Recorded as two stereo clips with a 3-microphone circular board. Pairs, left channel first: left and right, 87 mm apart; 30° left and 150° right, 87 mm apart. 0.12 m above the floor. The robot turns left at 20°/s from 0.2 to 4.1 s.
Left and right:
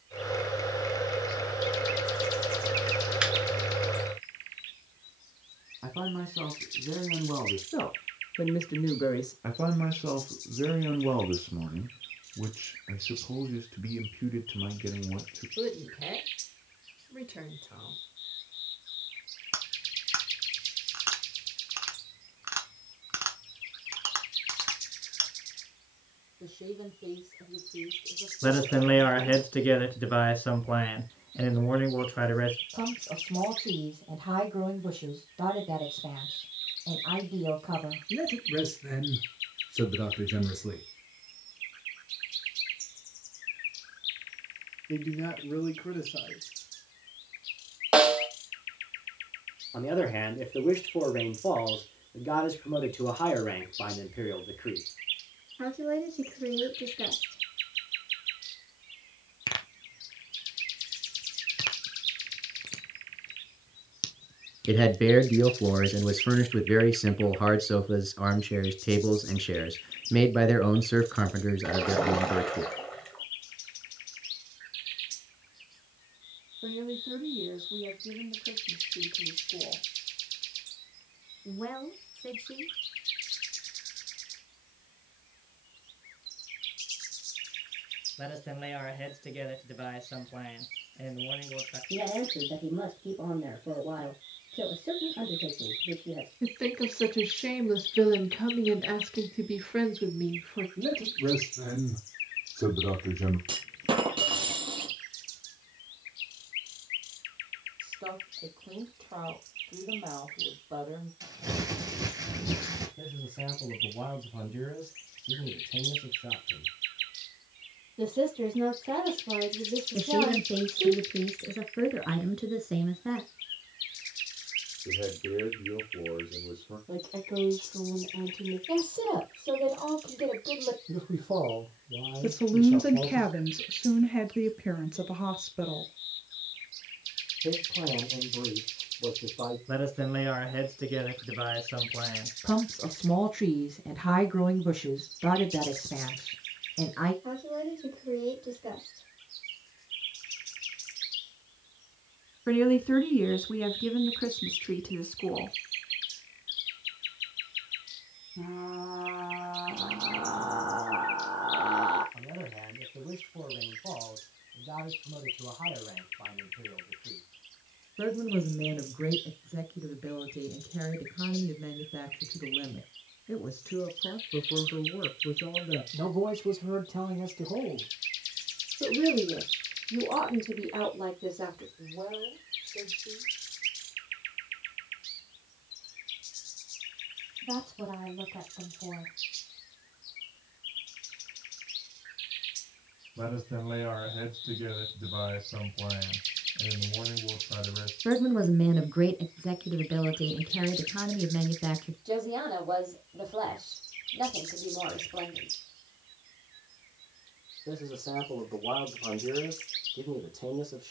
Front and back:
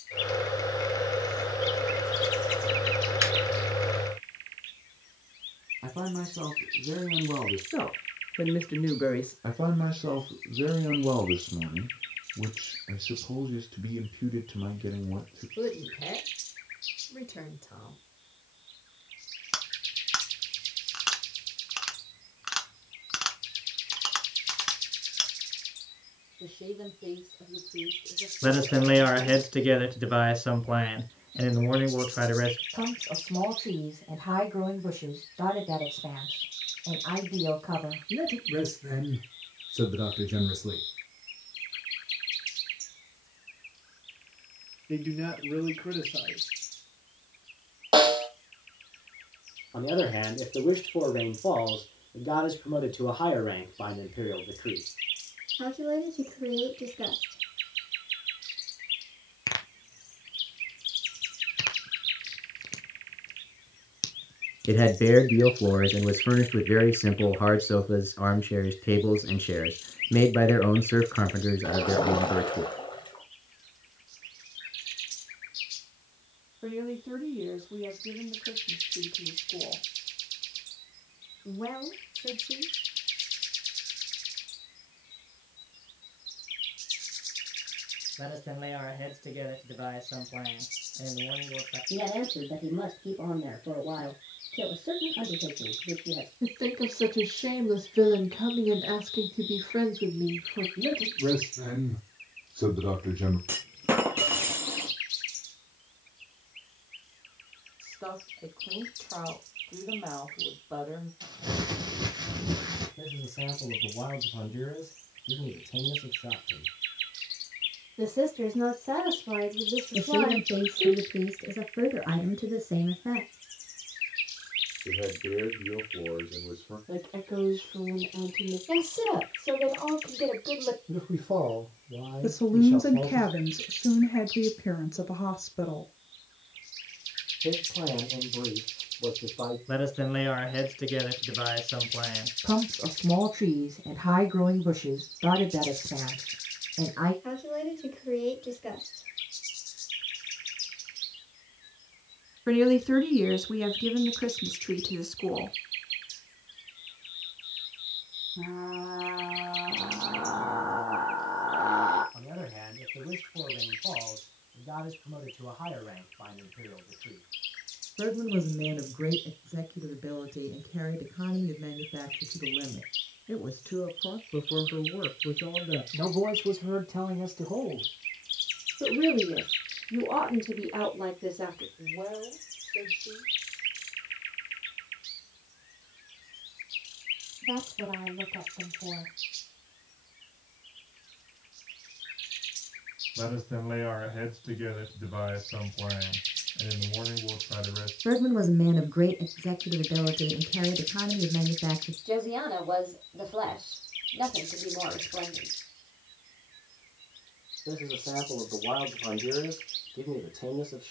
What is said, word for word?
I find myself very unwell this So, when Mister Newberry's I find myself very unwell this morning, which I suppose is to be imputed to my getting what to... Woody pet, returned Tom. The shaven face of the priest is a Let us then lay our heads together to devise some plan, and in the morning we'll try to rescue... Clumps of small trees and high-growing bushes dotted that expanse, an ideal cover. Let it rest then, said the doctor generously. They do not really criticize. On the other hand, if the wished-for rain falls, the god is promoted to a higher rank by an imperial decree. Calculated to create disgust. It had bare deal floors and was furnished with very simple hard sofas, armchairs, tables, and chairs, made by their own serf carpenters out of their own birch wood. For nearly thirty years we have given the Christmas tree to the school. Well, said she. Let us then lay our heads together to devise some plan, and in the morning we'll try... He had answered that he must keep on there for a while, till a certain undertaking which he had... To think of such a shameless villain coming and asking to be friends with me for... Let it rest then, said the doctor general. Stuff a cleaned trout through the mouth with butter and... This is a sample of the wilds of Honduras, giving me the tameness of Shopton. The sister is not satisfied with this reply. The shaven face of the priest is a further item to the same effect. It had bare deal floors and was firm. Like echoes from an antimatter. And sit up so that all can get a good look. If we fall, why? The saloons and cabins soon had the appearance of a hospital. His plan, in brief, was to fight. Let us then lay our heads together to devise some plan. Clumps of small trees and high-growing bushes dotted that expanse. And I calculated to create disgust. For nearly thirty years, we have given the Christmas tree to the school. On the other hand, if the wished-for rain falls, the god is promoted to a higher rank by an imperial decree. Bergman was a man of great executive ability and carried economy of manufacture to the limit. It was two o'clock before her work was all done. No voice was heard telling us to hold. But really, miss, you oughtn't to be out like this after... Well, said she. That's what I look at them for. Let us then lay our heads together to devise some plan, and in the morning we'll try to rest. Bergman was a man of great executive ability and carried economy of manufacture. Josiana was the flesh. Nothing could be more resplendent. This is a sample of the wilds of Honduras. Give me the tameness of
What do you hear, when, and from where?
3.2 s laughter: 160° right, 1.5 m; by 3.3 s 165° right, 1.5 m
5.8 s a man speaking: 145° right, 4 m
7.7 s a woman speaking: 95° left, 1.9 m
9.4 s a man speaking: 145° right, 2 m
15.6 s a woman speaking: 20° right, 2.5 m
19.5 s cutlery clinking: 70° right, 0.8 m
26.4 s a woman speaking: 125° right, 5.5 m
28.4 s a man speaking: 140° left, 1.5 m
32.7 s a woman speaking: 100° right, 4.5 m
38.1 s a man speaking: 175° right, 1.7 m
44.9 s a man speaking: 140° left, 3 m
47.9 s a snare drum: 170° right, 1.3 m
49.7 s a man speaking: 35° left, 2.5 m
55.6 s a woman speaking: 140° right, 1.7 m
59.5 s a pop: 65° left, 0.9 m
64.7 s a man speaking: 5° left, 1.2 m
71.6 s a splash: 5° left, 2 m
76.6 s a woman speaking: 80° right, 4.5 m
81.5 s a woman speaking: 25° left, 1.9 m
88.2 s a man speaking: 175° left, 2.5 m
91.9 s a woman speaking: 150° right, 3 m
96.4 s a woman speaking: 170° right, 2.5 m
100.8 s a man speaking: 130° right, 4 m
103.5 s a clunk: 90° right, 1.1 m
107.8 s a woman speaking: 80° right, 4.5 m
111.2 s crumpling: 130° right, 1.8 m
113.0 s a man speaking: 20° right, 2.5 m
118.0 s a woman speaking: 105° right, 3.5 m
119.9 s a woman speaking: 165° right, 1.4 m
124.8 s a man speaking: 75° right, 4 m
126.9 s a woman speaking: 125° right, 4.5 m
128.7 s a woman speaking: 75° right, 4.5 m
130.9 s a man speaking: 115° right, 4.5 m
132.2 s a woman speaking: 10° right, 1.7 m
137.4 s a man speaking: 100° right, 4.5 m
139.7 s a man speaking: 55° right, 1.7 m
142.4 s a woman speaking: 170° right, 1.6 m
147.2 s a woman speaking: 65° right, 4 m
152.5 s a woman speaking: 130° left, 1.5 m
158.4 s frying: 105° right, 2.5 m
162.1 s a man speaking: 110° right, 5 m
168.0 s a woman speaking: 130° right, 1.7 m
173.3 s a woman speaking: 70° left, 1.5 m
175.9 s a man speaking: 110° right, 4.5 m
178.8 s a woman speaking: 120° right, 5 m
181.8 s a woman speaking: 125° right, 5.5 m
187.4 s a woman speaking: 130° right, 4.5 m
193.2 s a man speaking: 75° right, 5.5 m
198.1 s a woman speaking: 155° right, 1.2 m
202.1 s a woman speaking: 125° right, 5.5 m
207.7 s a man speaking: 125° right, 4.5 m